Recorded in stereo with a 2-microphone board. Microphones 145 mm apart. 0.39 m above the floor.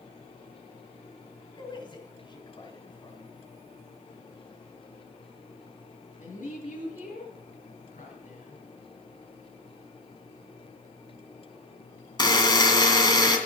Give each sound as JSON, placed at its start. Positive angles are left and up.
{"t": 1.6, "sound": "a man speaking", "side_deg": 35, "distance_m": 2.5}
{"t": 6.2, "sound": "a woman speaking", "side_deg": 60, "distance_m": 5.0}
{"t": 12.2, "sound": "a buzzer", "side_deg": 30, "distance_m": 2.0}